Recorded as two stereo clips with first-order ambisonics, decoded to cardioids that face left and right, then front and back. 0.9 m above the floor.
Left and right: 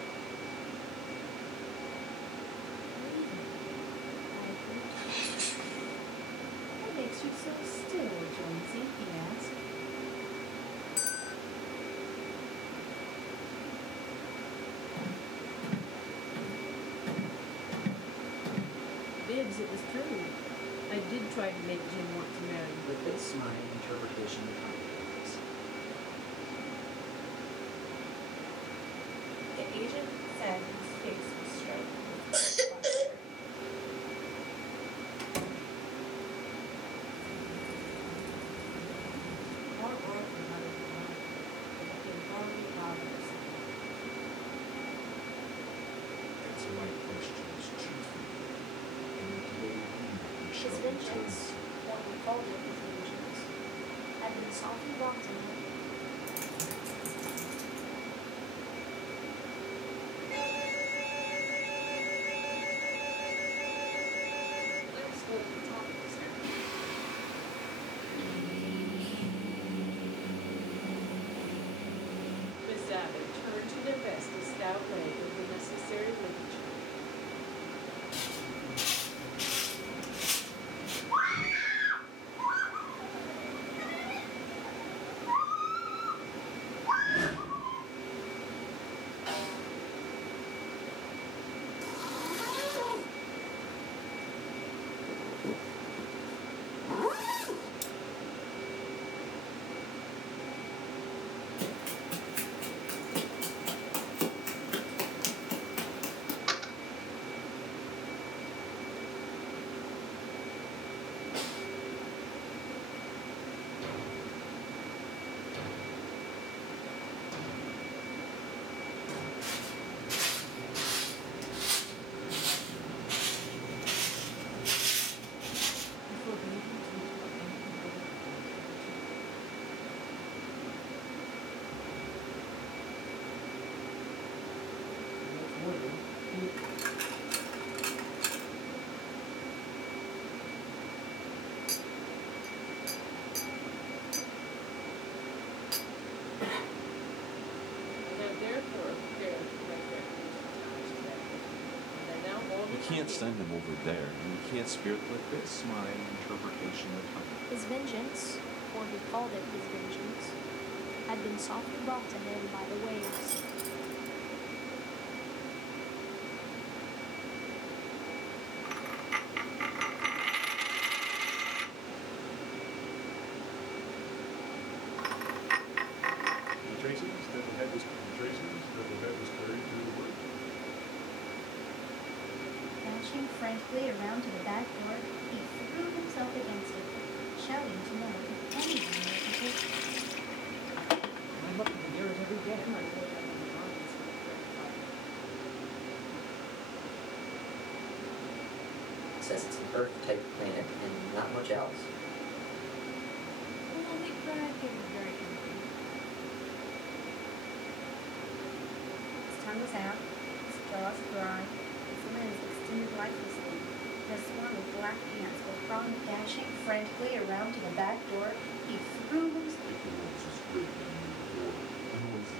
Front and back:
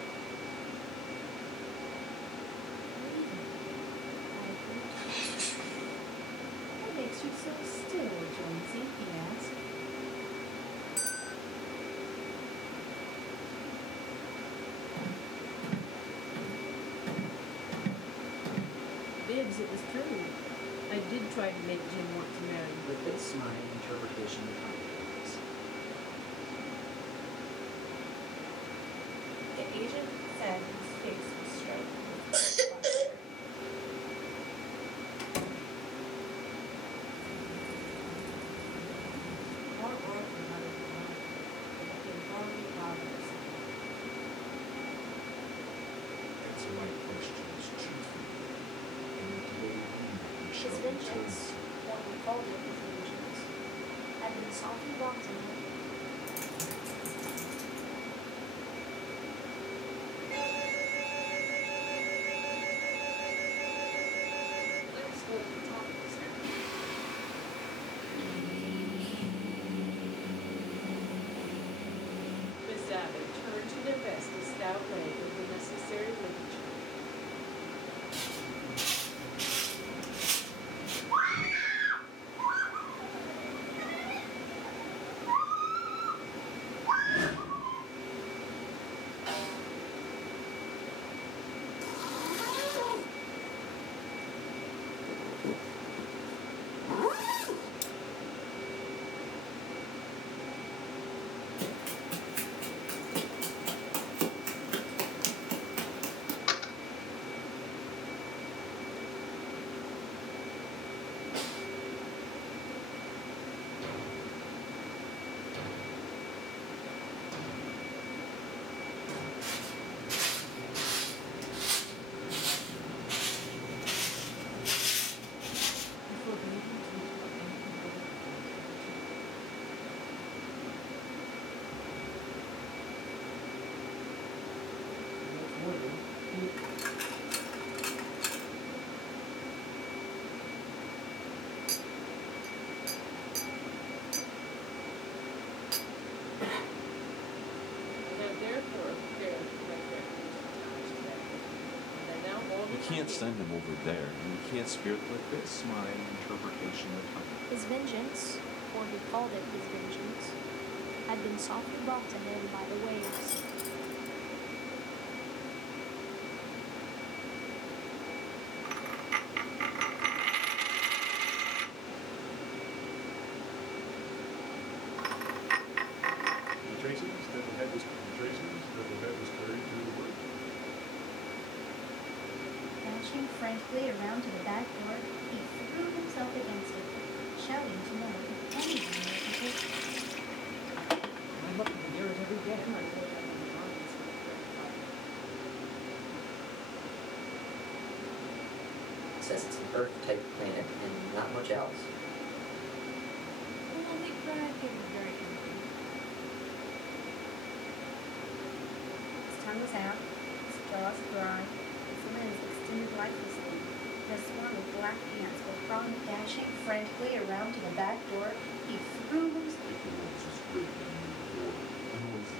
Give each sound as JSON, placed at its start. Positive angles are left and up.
{"t": 3.0, "sound": "a woman speaking", "azimuth_deg": 110, "distance_m": 1.1}
{"t": 4.9, "sound": "a sneeze", "azimuth_deg": -110, "distance_m": 3.5}
{"t": 6.8, "sound": "a woman speaking", "azimuth_deg": -130, "distance_m": 1.9}
{"t": 11.0, "sound": "a bell", "azimuth_deg": 85, "distance_m": 0.9}
{"t": 15.0, "sound": "a rattle", "azimuth_deg": -150, "distance_m": 2.0}
{"t": 19.2, "sound": "a woman speaking", "azimuth_deg": 35, "distance_m": 0.9}
{"t": 22.8, "sound": "a man speaking", "azimuth_deg": -100, "distance_m": 3.5}
{"t": 29.6, "sound": "a woman speaking", "azimuth_deg": -145, "distance_m": 5.0}
{"t": 32.3, "sound": "a baby crying", "azimuth_deg": -150, "distance_m": 0.8}
{"t": 35.2, "sound": "a door slam", "azimuth_deg": -40, "distance_m": 1.6}
{"t": 37.1, "sound": "a crack", "azimuth_deg": -110, "distance_m": 1.5}
{"t": 39.7, "sound": "a man speaking", "azimuth_deg": -110, "distance_m": 3.0}
{"t": 46.4, "sound": "a man speaking", "azimuth_deg": -175, "distance_m": 2.5}
{"t": 50.6, "sound": "a woman speaking", "azimuth_deg": -105, "distance_m": 2.5}
{"t": 56.3, "sound": "typing on a keyboard", "azimuth_deg": -100, "distance_m": 2.0}
{"t": 60.3, "sound": "an alarm", "azimuth_deg": -145, "distance_m": 3.5}
{"t": 64.9, "sound": "a man speaking", "azimuth_deg": -95, "distance_m": 2.5}
{"t": 66.4, "sound": "singing", "azimuth_deg": -100, "distance_m": 4.0}
{"t": 72.6, "sound": "a woman speaking", "azimuth_deg": -100, "distance_m": 3.0}
{"t": 78.1, "sound": "footsteps", "azimuth_deg": 110, "distance_m": 1.5}
{"t": 81.1, "sound": "a scream", "azimuth_deg": -165, "distance_m": 1.8}
{"t": 87.0, "sound": "a whoosh", "azimuth_deg": -20, "distance_m": 0.9}
{"t": 89.3, "sound": "a snare drum", "azimuth_deg": -140, "distance_m": 3.5}
{"t": 91.8, "sound": "a zipper", "azimuth_deg": 10, "distance_m": 0.8}
{"t": 97.8, "sound": "cutlery clinking", "azimuth_deg": 5, "distance_m": 1.2}
{"t": 101.6, "sound": "running footsteps", "azimuth_deg": -125, "distance_m": 3.5}
{"t": 106.5, "sound": "a door slam", "azimuth_deg": -15, "distance_m": 1.0}
{"t": 111.3, "sound": "a snare drum", "azimuth_deg": -140, "distance_m": 4.0}
{"t": 113.8, "sound": "a thud", "azimuth_deg": -135, "distance_m": 1.7}
{"t": 119.4, "sound": "footsteps", "azimuth_deg": -145, "distance_m": 3.5}
{"t": 126.1, "sound": "a woman speaking", "azimuth_deg": -145, "distance_m": 4.0}
{"t": 131.7, "sound": "a thud", "azimuth_deg": -135, "distance_m": 3.0}
{"t": 135.2, "sound": "a man speaking", "azimuth_deg": -150, "distance_m": 4.5}
{"t": 136.6, "sound": "a dropped coin", "azimuth_deg": -75, "distance_m": 1.3}
{"t": 141.7, "sound": "a clink", "azimuth_deg": -150, "distance_m": 1.1}
{"t": 146.4, "sound": "a cough", "azimuth_deg": -125, "distance_m": 4.0}
{"t": 148.1, "sound": "a woman speaking", "azimuth_deg": -150, "distance_m": 1.9}
{"t": 152.7, "sound": "a man speaking", "azimuth_deg": -50, "distance_m": 0.7}
{"t": 155.1, "sound": "a man speaking", "azimuth_deg": -40, "distance_m": 1.0}
{"t": 157.5, "sound": "a woman speaking", "azimuth_deg": 175, "distance_m": 0.6}
{"t": 163.0, "sound": "keys jangling", "azimuth_deg": -50, "distance_m": 0.5}
{"t": 168.7, "sound": "a dropped coin", "azimuth_deg": -160, "distance_m": 0.7}
{"t": 175.0, "sound": "a dropped coin", "azimuth_deg": -135, "distance_m": 0.8}
{"t": 176.6, "sound": "a man speaking", "azimuth_deg": -120, "distance_m": 0.8}
{"t": 178.0, "sound": "a man speaking", "azimuth_deg": 140, "distance_m": 2.0}
{"t": 182.8, "sound": "a woman speaking", "azimuth_deg": -145, "distance_m": 5.0}
{"t": 188.5, "sound": "a running tap", "azimuth_deg": 80, "distance_m": 0.5}
{"t": 191.1, "sound": "a man speaking", "azimuth_deg": -50, "distance_m": 0.8}
{"t": 192.6, "sound": "a woman speaking", "azimuth_deg": 180, "distance_m": 2.0}
{"t": 199.2, "sound": "a man speaking", "azimuth_deg": -150, "distance_m": 4.0}
{"t": 203.7, "sound": "a woman speaking", "azimuth_deg": 150, "distance_m": 1.3}
{"t": 209.3, "sound": "a woman speaking", "azimuth_deg": -20, "distance_m": 1.6}
{"t": 216.1, "sound": "a woman speaking", "azimuth_deg": -120, "distance_m": 4.5}
{"t": 219.7, "sound": "a man speaking", "azimuth_deg": -75, "distance_m": 2.5}